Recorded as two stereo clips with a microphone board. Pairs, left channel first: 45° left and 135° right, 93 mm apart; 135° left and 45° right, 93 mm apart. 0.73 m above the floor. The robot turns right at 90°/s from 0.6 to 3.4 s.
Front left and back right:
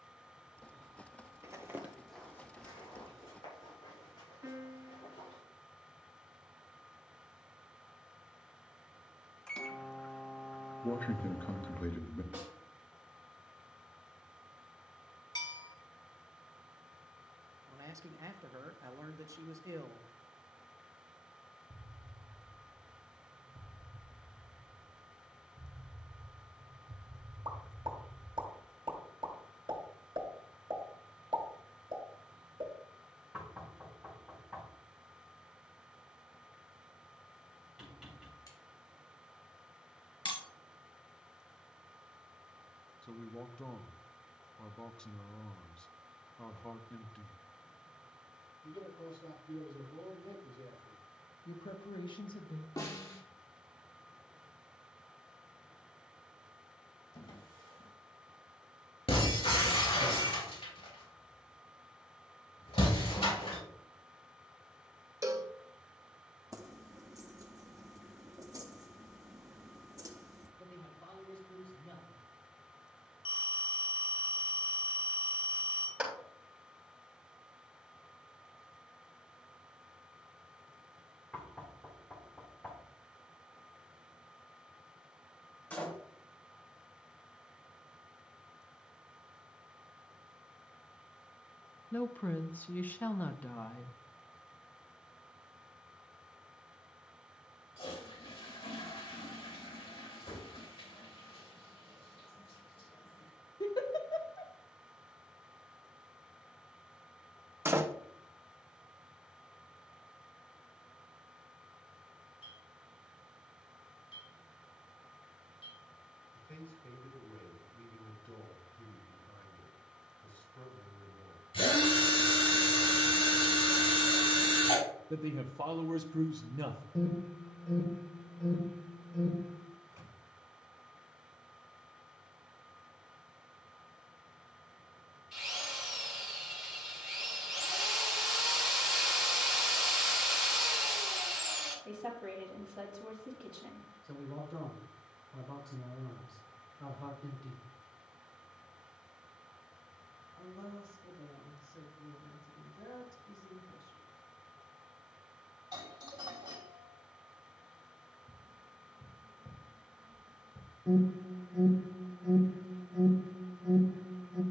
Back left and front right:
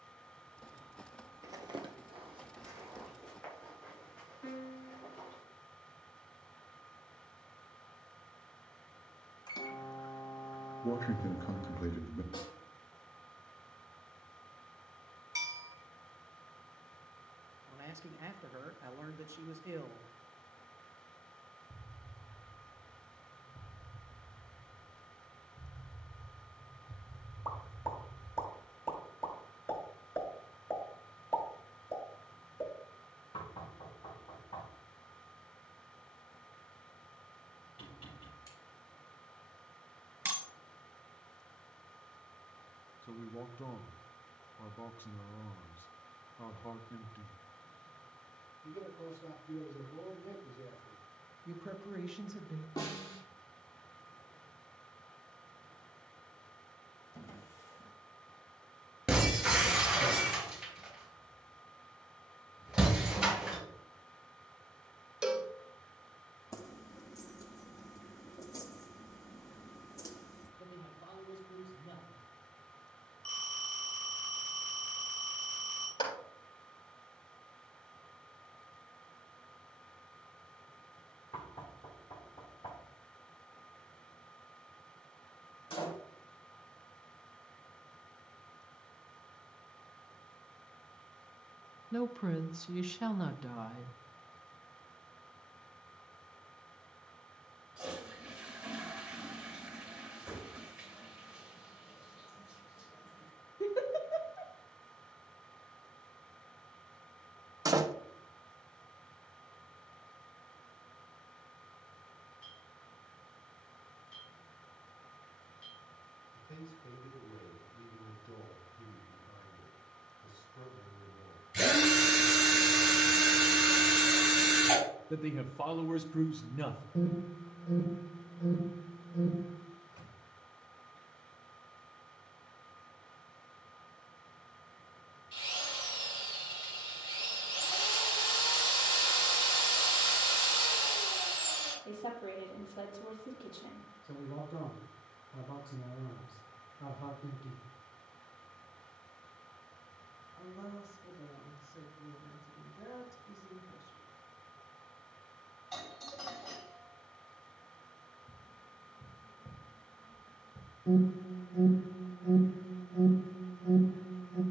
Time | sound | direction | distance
1.4 | footsteps | 85° right | 1.0 m
4.4 | a piano | 175° left | 1.6 m
9.5 | a microwave | 125° left | 0.8 m
10.8 | a man speaking | 105° left | 0.8 m
12.3 | a snare drum | 150° left | 4 m
15.3 | a bell | 5° left | 0.9 m
17.7 | a man speaking | 95° right | 0.7 m
21.7 | an explosion | 130° right | 0.6 m
27.4 | a pop | 165° right | 2 m
33.3 | knocking | 140° left | 4 m
38.5 | a crack | 90° left | 2.5 m
40.2 | breaking glass | 20° left | 1.9 m
43.0 | a man speaking | 110° left | 0.6 m
48.6 | a man speaking | 75° left | 5 m
51.5 | a woman speaking | 40° left | 1.0 m
52.8 | a snare drum | 90° left | 1.9 m
57.1 | a drawer | 80° left | 1.9 m
59.1 | breaking glass | 40° left | 3.5 m
65.2 | a cowbell | 120° right | 0.7 m
66.5 | keys jangling | straight behind | 0.9 m
70.6 | a man speaking | 120° left | 5 m
73.2 | a phone ringing | 55° left | 4.5 m
76.0 | a clap | 145° left | 4.5 m
81.3 | knocking | 120° left | 1.7 m
85.7 | a door slam | 120° left | 2 m
91.9 | a woman speaking | 65° left | 0.6 m
97.8 | a toilet flushing | 35° left | 2.5 m
103.6 | a giggle | 85° left | 0.9 m
107.7 | a door slam | 80° right | 0.6 m
112.4 | a clink | 55° left | 4.5 m
116.3 | a man speaking | 115° left | 3 m
121.5 | a drill | 45° left | 4.5 m
125.1 | a man speaking | 150° right | 0.6 m
127.0 | an alarm | 120° left | 1.3 m
129.7 | a microwave | 85° right | 1.2 m
135.3 | a drill | 140° left | 3.5 m
141.8 | a woman speaking | 145° left | 4.5 m
144.0 | a man speaking | 130° left | 2.5 m
150.4 | a woman speaking | 85° left | 4 m
155.7 | a doorbell | 140° right | 1.9 m
158.3 | tapping | 140° left | 1.6 m
160.9 | an alarm | 145° left | 2.0 m